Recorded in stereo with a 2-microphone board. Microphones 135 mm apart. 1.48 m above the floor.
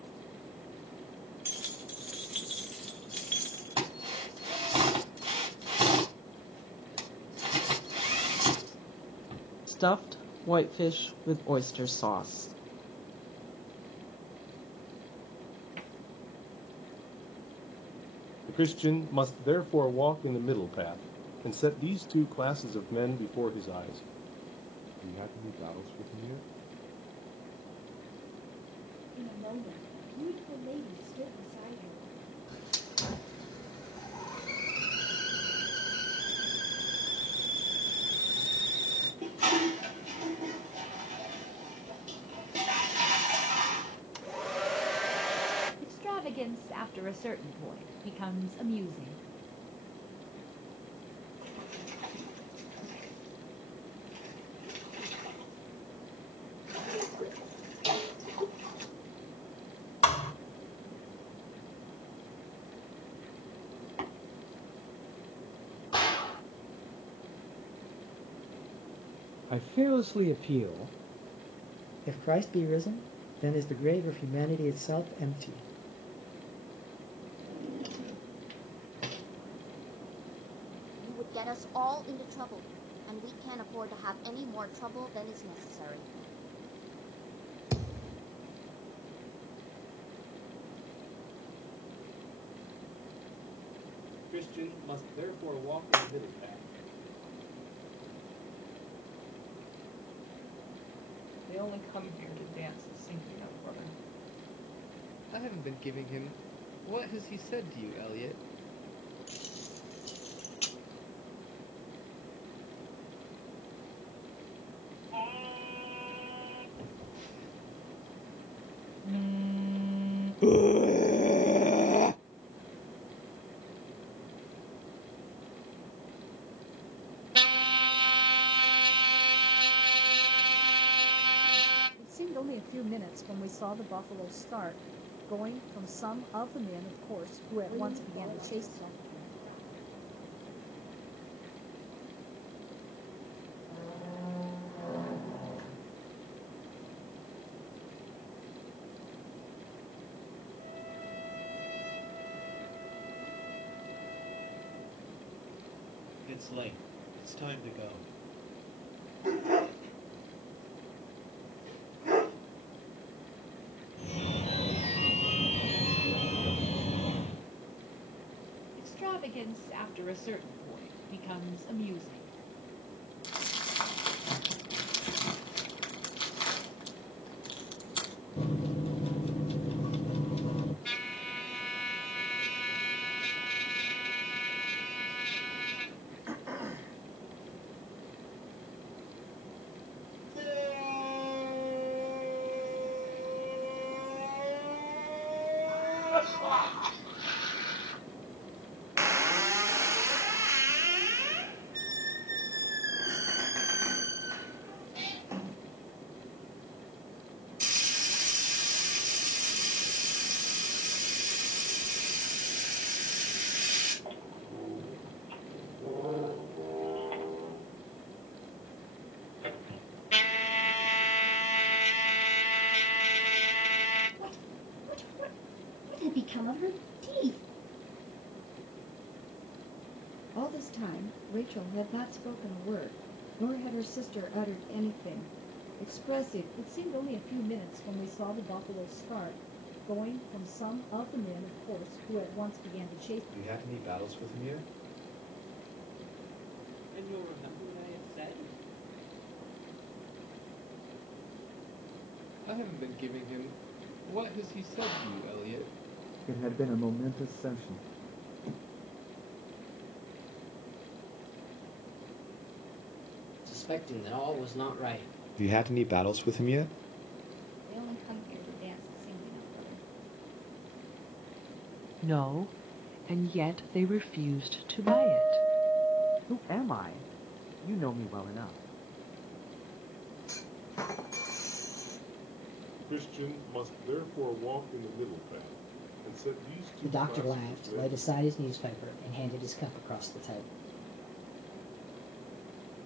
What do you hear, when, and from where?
1.4 s keys jangling: 15° right (ahead or behind), 3 m; by 3.8 s 20° left (ahead or behind), 2.0 m
3.8 s a drill: 40° right (ahead or behind), 4.5 m
9.7 s a woman speaking: 35° left (ahead or behind), 0.9 m
15.8 s a cupboard door: 65° right (ahead or behind), 1.4 m
18.5 s a man speaking: 40° left (ahead or behind), 0.8 m
25.0 s a man speaking: 50° right (ahead or behind), 0.9 m
29.2 s a woman speaking: 60° right (ahead or behind), 2.5 m
32.5 s a hiss: 30° left (ahead or behind), 2.5 m
39.2 s dishes clattering: 65° right (ahead or behind), 2 m
44.1 s a hair dryer: centre (ahead or behind), 1.5 m
45.8 s a woman speaking: 5° left (ahead or behind), 1.0 m
51.4 s a splash: 75° right (ahead or behind), 4.5 m
57.9 s a snare drum: 45° right (ahead or behind), 5 m
60.0 s a thud: 55° left (ahead or behind), 2.5 m
64.0 s tapping: 60° right (ahead or behind), 4.5 m
65.9 s a gunshot: 35° left (ahead or behind), 1.9 m
69.5 s a man speaking: 45° right (ahead or behind), 0.7 m
72.1 s a man speaking: 80° left, 1.3 m
77.4 s a drawer: 65° right (ahead or behind), 1.4 m
81.0 s a woman speaking: 30° right (ahead or behind), 0.8 m
87.7 s a thud: 25° right (ahead or behind), 1.4 m
94.2 s a man speaking: 85° right, 4 m
95.9 s breaking glass: 15° right (ahead or behind), 0.6 m
101.5 s a woman speaking: 65° left (ahead or behind), 3 m
105.3 s a man speaking: 80° left, 1.0 m
109.3 s keys jangling: 50° left (ahead or behind), 1.5 m
115.1 s singing: 50° right (ahead or behind), 5.5 m
116.8 s a phone buzzing: 80° right, 3 m
120.4 s a scream: 70° left (ahead or behind), 0.5 m
127.3 s a trumpet: 35° right (ahead or behind), 0.6 m
132.0 s a woman speaking: 20° right (ahead or behind), 0.7 m
137.7 s a woman speaking: 75° right (ahead or behind), 2.5 m
143.7 s a squeak: 25° left (ahead or behind), 2 m
150.6 s a trumpet: 80° right, 3.5 m
156.3 s a man speaking: 65° right (ahead or behind), 1.9 m
159.2 s a dog barking: 75° right (ahead or behind), 4 m
164.0 s a phone ringing: 55° left (ahead or behind), 0.8 m
168.8 s a woman speaking: 65° left (ahead or behind), 1.8 m
173.2 s crumpling: 40° left (ahead or behind), 2.5 m
178.4 s a microwave: 45° left (ahead or behind), 0.8 m
180.8 s a trumpet: 5° left (ahead or behind), 2.0 m
186.3 s throat clearing: 20° right (ahead or behind), 1.8 m
190.3 s a shout: 80° right, 3.5 m
195.7 s a cough: 35° left (ahead or behind), 2.5 m
199.0 s a squeak: 20° right (ahead or behind), 0.5 m
204.9 s a cat meowing: 50° right (ahead or behind), 4 m
207.6 s frying: 80° right, 4.5 m
214.1 s a squeak: 45° right (ahead or behind), 3.5 m
220.1 s a trumpet: 55° left (ahead or behind), 1.5 m
224.2 s a woman speaking: 70° right (ahead or behind), 3.5 m
230.3 s a woman speaking: 45° left (ahead or behind), 1.6 m
236.6 s a woman speaking: 55° left (ahead or behind), 1.4 m
243.3 s a man speaking: 85° right, 4 m
246.9 s a woman speaking: 85° right, 4 m
252.5 s a man speaking: 65° right (ahead or behind), 2 m
254.8 s a gunshot: 40° left (ahead or behind), 1.1 m
256.3 s a man speaking: 10° left (ahead or behind), 1.6 m
258.5 s a thud: 55° right (ahead or behind), 1.7 m
263.5 s a man speaking: 45° left (ahead or behind), 3 m
265.4 s a man speaking: 65° left (ahead or behind), 0.8 m
267.7 s a woman speaking: 60° right (ahead or behind), 3.5 m
272.0 s a woman speaking: 10° right (ahead or behind), 0.7 m
274.9 s a guitar: 5° right (ahead or behind), 0.8 m
276.3 s a man speaking: 30° left (ahead or behind), 0.6 m
280.3 s a clunk: 20° left (ahead or behind), 1.0 m
282.8 s a man speaking: 50° right (ahead or behind), 2 m
286.8 s a man speaking: 55° left (ahead or behind), 1.4 m